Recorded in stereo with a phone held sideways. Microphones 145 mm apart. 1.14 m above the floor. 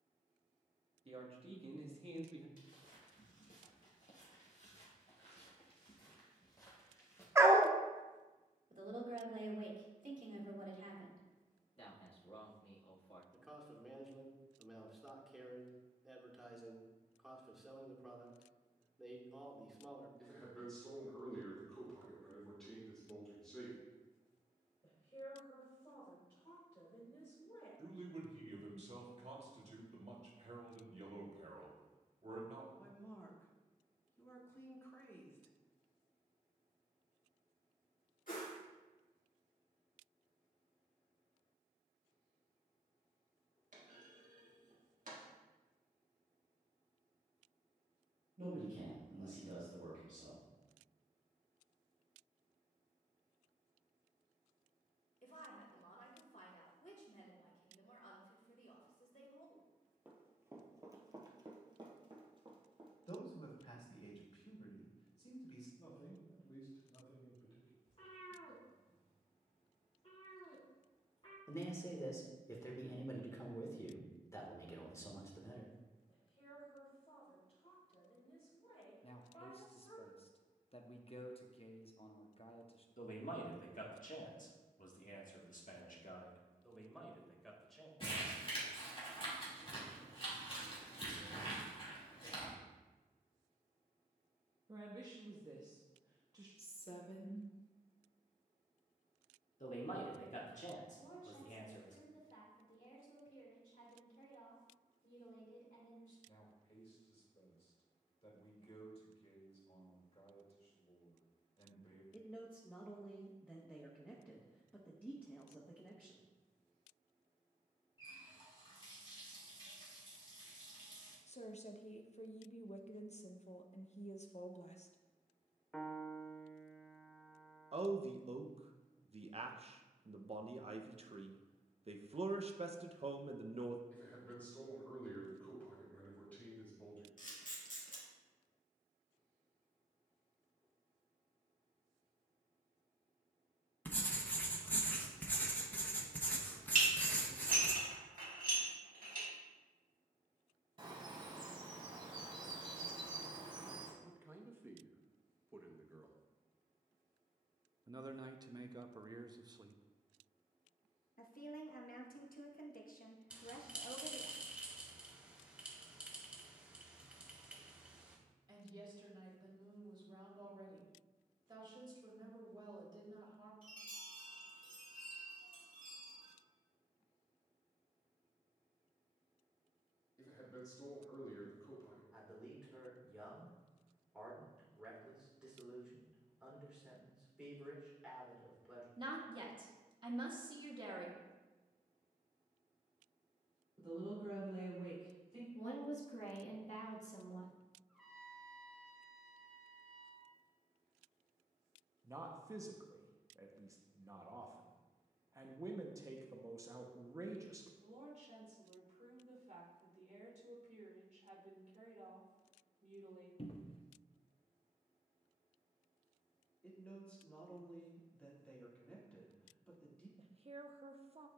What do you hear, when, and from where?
1.1 s a man speaking: 45° right (ahead or behind), 1.3 m
2.6 s footsteps: 65° left (ahead or behind), 3 m; by 7.2 s 20° left (ahead or behind), 2.5 m
7.3 s a dog barking: 20° right (ahead or behind), 0.6 m
8.7 s a woman speaking: 65° right (ahead or behind), 1.7 m
11.8 s a man speaking: 40° left (ahead or behind), 1.5 m
13.3 s a man speaking: centre (ahead or behind), 1.3 m
20.2 s a man speaking: centre (ahead or behind), 2.5 m
24.8 s a woman speaking: 30° left (ahead or behind), 1.9 m
27.8 s a man speaking: 50° right (ahead or behind), 1.7 m
32.8 s a woman speaking: 15° left (ahead or behind), 1.2 m
38.3 s a whoosh: 70° left (ahead or behind), 2.0 m
43.7 s a clunk: 65° right (ahead or behind), 1.5 m
48.4 s a man speaking: 70° right (ahead or behind), 2.5 m
55.2 s a woman speaking: 60° left (ahead or behind), 1.7 m
60.0 s running footsteps: 10° right (ahead or behind), 1.3 m; by 62.9 s 35° right (ahead or behind), 1.6 m
63.1 s a man speaking: 50° left (ahead or behind), 2.5 m
65.8 s a man speaking: 35° left (ahead or behind), 1.3 m
67.8 s a cat meowing: 40° left (ahead or behind), 2.5 m
71.5 s a man speaking: 20° left (ahead or behind), 1.3 m
76.1 s a woman speaking: 45° left (ahead or behind), 3 m
79.0 s a man speaking: 40° left (ahead or behind), 0.6 m
83.0 s a man speaking: 65° left (ahead or behind), 1.3 m
86.6 s a man speaking: centre (ahead or behind), 1.5 m
88.0 s crumpling: 40° left (ahead or behind), 1.9 m
94.7 s a woman speaking: 25° right (ahead or behind), 0.7 m
96.6 s a woman speaking: 40° left (ahead or behind), 1.2 m
99.6 s a man speaking: 55° left (ahead or behind), 1.0 m
100.9 s a woman speaking: 70° left (ahead or behind), 2.5 m
106.3 s a man speaking: 45° left (ahead or behind), 2 m
112.1 s a man speaking: 10° left (ahead or behind), 0.9 m
118.0 s a running tap: 40° left (ahead or behind), 3 m
121.3 s a woman speaking: 50° left (ahead or behind), 0.6 m
125.7 s a piano: 5° left (ahead or behind), 0.6 m
127.7 s a man speaking: 45° right (ahead or behind), 0.5 m
133.9 s a man speaking: 10° left (ahead or behind), 3 m
137.2 s a camera shutter: 65° left (ahead or behind), 1.9 m
143.8 s writing: 15° left (ahead or behind), 0.8 m
146.8 s dishes clattering: 70° right (ahead or behind), 1.7 m
150.8 s a bird: 35° right (ahead or behind), 1.3 m
154.0 s a man speaking: 15° right (ahead or behind), 0.8 m
157.9 s a man speaking: 30° right (ahead or behind), 0.5 m
161.2 s a woman speaking: 80° left, 1.0 m
163.3 s a bell: 5° right (ahead or behind), 1.5 m
168.5 s a woman speaking: 30° right (ahead or behind), 2 m
173.6 s a chime: 75° right (ahead or behind), 2.5 m
180.2 s a man speaking: 25° left (ahead or behind), 1.4 m
182.1 s a man speaking: 5° right (ahead or behind), 3 m
189.0 s a woman speaking: 35° right (ahead or behind), 1.0 m
193.8 s a woman speaking: 40° right (ahead or behind), 2.5 m
195.6 s a woman speaking: 55° left (ahead or behind), 1.3 m
197.9 s a trumpet: centre (ahead or behind), 2 m
202.0 s a man speaking: 20° right (ahead or behind), 0.6 m
207.8 s a woman speaking: 70° right (ahead or behind), 3 m
213.4 s a cupboard door: 40° left (ahead or behind), 0.5 m
216.6 s a man speaking: 10° left (ahead or behind), 2.0 m
220.2 s a woman speaking: 45° right (ahead or behind), 0.6 m